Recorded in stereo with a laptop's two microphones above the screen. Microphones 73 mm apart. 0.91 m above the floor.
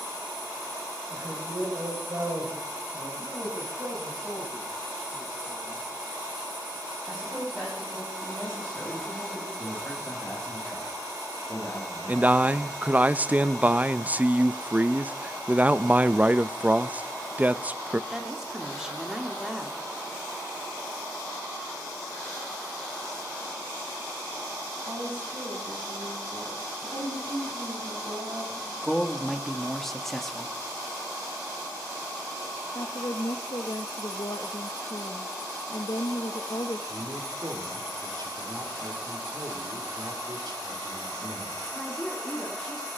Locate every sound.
1.1 s a man speaking: 50° right (ahead or behind), 4.5 m
3.2 s a man speaking: 50° right (ahead or behind), 5.5 m
7.1 s a woman speaking: 5° right (ahead or behind), 4 m
9.6 s a man speaking: 20° left (ahead or behind), 2.5 m
12.1 s a man speaking: 20° right (ahead or behind), 0.5 m
18.1 s a woman speaking: 5° right (ahead or behind), 2 m
24.9 s a woman speaking: 85° right, 6.5 m
28.8 s a man speaking: 5° left (ahead or behind), 1.5 m
32.8 s a woman speaking: 65° left (ahead or behind), 0.9 m
36.9 s a man speaking: 65° right (ahead or behind), 3 m
41.7 s a woman speaking: 5° left (ahead or behind), 1.7 m